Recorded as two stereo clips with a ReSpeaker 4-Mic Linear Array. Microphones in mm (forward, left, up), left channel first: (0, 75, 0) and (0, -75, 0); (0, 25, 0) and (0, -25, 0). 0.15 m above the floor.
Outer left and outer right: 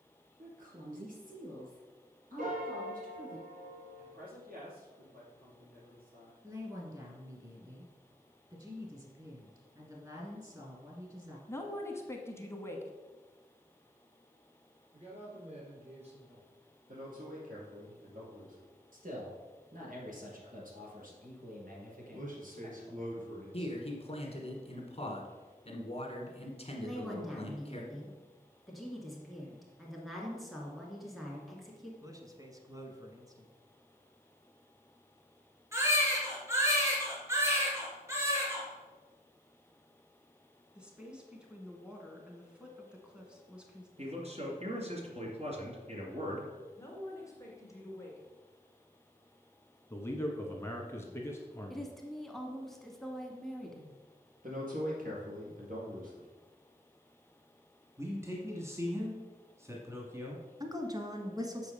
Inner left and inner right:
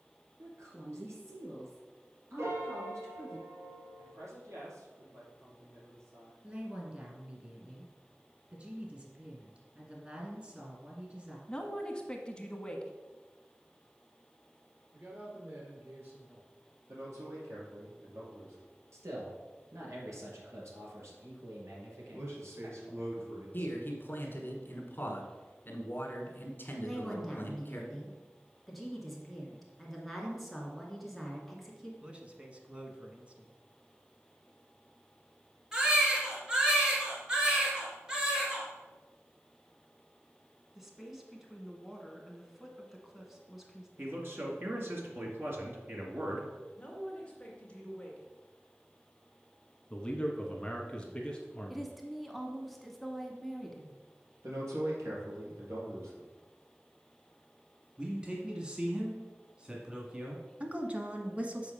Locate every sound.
0.4 s a woman speaking: 65° right (ahead or behind), 4 m
2.4 s a piano: 65° right (ahead or behind), 3.5 m
4.0 s a man speaking: 75° right (ahead or behind), 4 m
6.4 s a woman speaking: 25° right (ahead or behind), 2.5 m
11.5 s a man speaking: 20° left (ahead or behind), 1.1 m
14.9 s a man speaking: 45° right (ahead or behind), 3.5 m
16.9 s a man speaking: 65° right (ahead or behind), 4 m
18.9 s a man speaking: 65° right (ahead or behind), 3 m
22.1 s a man speaking: 60° right (ahead or behind), 3 m
23.5 s a man speaking: 40° left (ahead or behind), 1.5 m
26.8 s a woman speaking: centre (ahead or behind), 2 m
32.0 s a man speaking: 20° right (ahead or behind), 1.2 m
35.7 s a baby crying: 15° right (ahead or behind), 2.5 m
40.8 s a woman speaking: 5° right (ahead or behind), 1.6 m
44.0 s a man speaking: 45° right (ahead or behind), 2 m
46.8 s a man speaking: 20° left (ahead or behind), 2 m
49.9 s a man speaking: 15° left (ahead or behind), 1.1 m
51.7 s a woman speaking: centre (ahead or behind), 1.0 m
54.4 s a man speaking: 65° right (ahead or behind), 3.5 m
58.0 s a man speaking: 20° right (ahead or behind), 1.4 m
60.6 s a woman speaking: 25° right (ahead or behind), 1.2 m